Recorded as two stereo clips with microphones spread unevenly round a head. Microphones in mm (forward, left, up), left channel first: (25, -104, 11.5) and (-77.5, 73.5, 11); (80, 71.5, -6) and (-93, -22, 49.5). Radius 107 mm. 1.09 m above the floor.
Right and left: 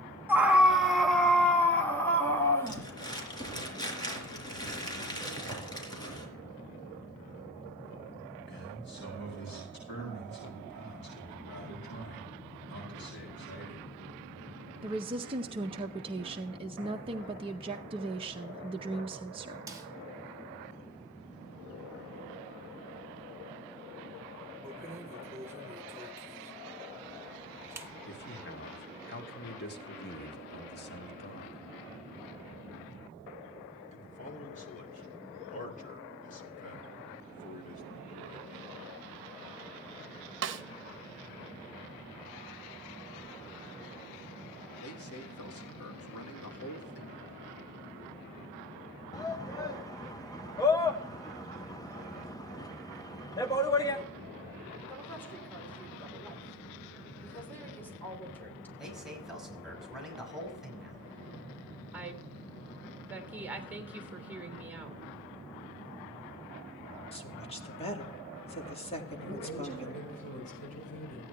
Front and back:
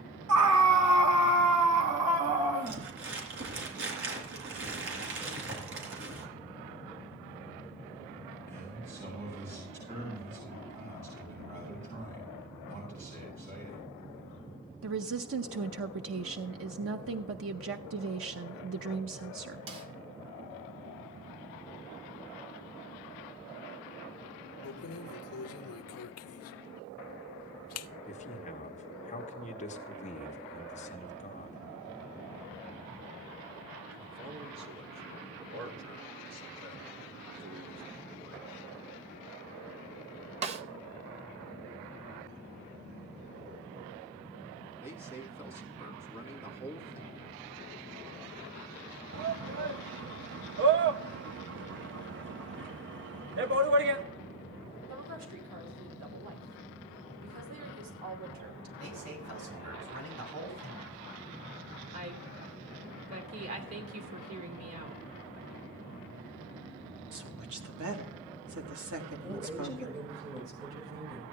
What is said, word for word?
The resistance to interpretation is nothing but the objectivation of the dream sensor. Opening and closing the two keys. If you have, how can you disbelieve in the Son of God? Following selection, larger, Save Felsenberg's running the whole thing. Oh! Hey, boy, what again? Some of our streetcars use double life because they are used all winter. They say Felsenberg's running the whole thing. I, Becky, I thank you for hearing me out. So much the better, said the second unspoken.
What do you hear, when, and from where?
0.3 s a scream: 160° right, 1.4 m; by 2.9 s 140° right, 3.5 m
2.7 s crumpling: 130° right, 3.5 m
8.5 s a man speaking: 95° right, 8 m
14.8 s a woman speaking: 175° right, 0.7 m
19.7 s a snare drum: 165° right, 2.0 m
24.6 s keys jangling: 40° left, 0.7 m
28.1 s a man speaking: 20° right, 1.3 m
33.9 s a man speaking: 115° right, 2.5 m
40.4 s a snare drum: 150° left, 0.8 m
44.8 s a man speaking: 70° right, 1.8 m
49.1 s a shout: 125° right, 0.7 m
54.9 s a woman speaking: 140° right, 3 m
58.8 s a man speaking: 155° right, 6 m
61.9 s a woman speaking: 160° right, 3 m
67.1 s a woman speaking: 125° right, 2.5 m
69.2 s a woman speaking: 115° right, 8 m